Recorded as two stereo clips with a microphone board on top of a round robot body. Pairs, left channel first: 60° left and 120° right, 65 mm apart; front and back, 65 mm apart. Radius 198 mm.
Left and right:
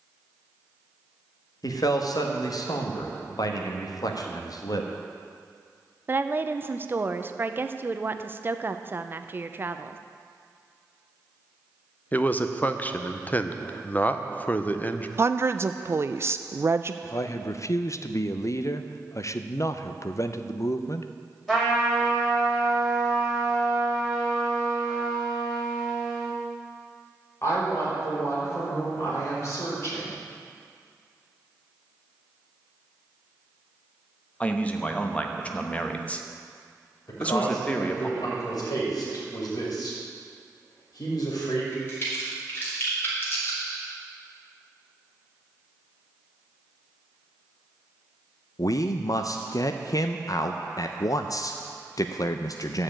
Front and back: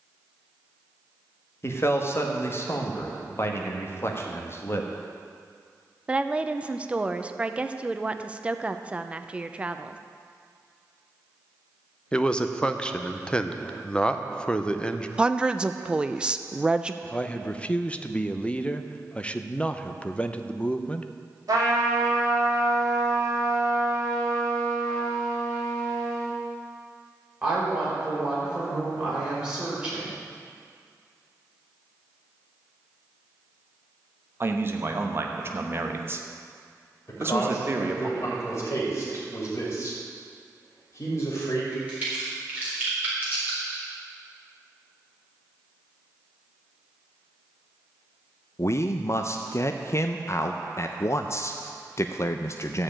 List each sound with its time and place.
1.6 s a man speaking: 50° left, 1.5 m
6.1 s a woman speaking: 125° right, 0.8 m
12.1 s a man speaking: 55° left, 0.9 m
15.2 s a woman speaking: 110° right, 0.6 m
17.0 s a man speaking: 65° left, 0.8 m
21.5 s a trumpet: 145° left, 4 m
27.4 s a woman speaking: 105° left, 4.5 m
34.4 s a man speaking: 130° left, 1.2 m
37.1 s a man speaking: 45° left, 3 m
41.7 s a crack: 115° left, 4 m
48.6 s a man speaking: 40° left, 0.5 m